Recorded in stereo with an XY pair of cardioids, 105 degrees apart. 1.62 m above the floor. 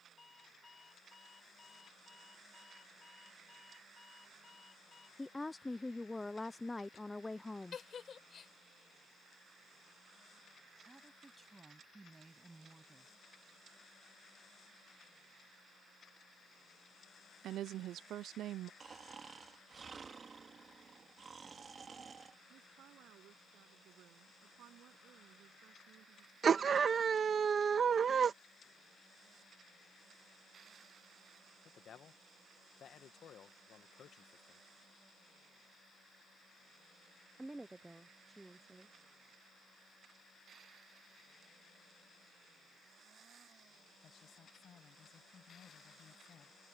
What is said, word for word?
He asked me who you were last night on our way home. Out of the trunk, he made a mortar. And isn't his first name... Miss Carlyle whisked out of the room, upon what errand was thus known to his... What the devil? That editorial is on the coaching system. A minute ago, she answered. But she sat silent as if thinking over what he had said.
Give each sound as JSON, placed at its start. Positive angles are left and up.
{"t": 0.2, "sound": "an alarm clock", "azimuth_deg": 30}
{"t": 5.2, "sound": "a woman speaking", "azimuth_deg": 15}
{"t": 7.7, "sound": "a giggle", "azimuth_deg": 45}
{"t": 10.8, "sound": "a woman speaking", "azimuth_deg": -15}
{"t": 17.4, "sound": "a woman speaking", "azimuth_deg": -70}
{"t": 18.8, "sound": "snoring", "azimuth_deg": -35}
{"t": 22.5, "sound": "a woman speaking", "azimuth_deg": -70}
{"t": 26.4, "sound": "a scream", "azimuth_deg": -45}
{"t": 31.6, "sound": "a man speaking", "azimuth_deg": 55}
{"t": 37.4, "sound": "a woman speaking", "azimuth_deg": -10}
{"t": 44.0, "sound": "a woman speaking", "azimuth_deg": 50}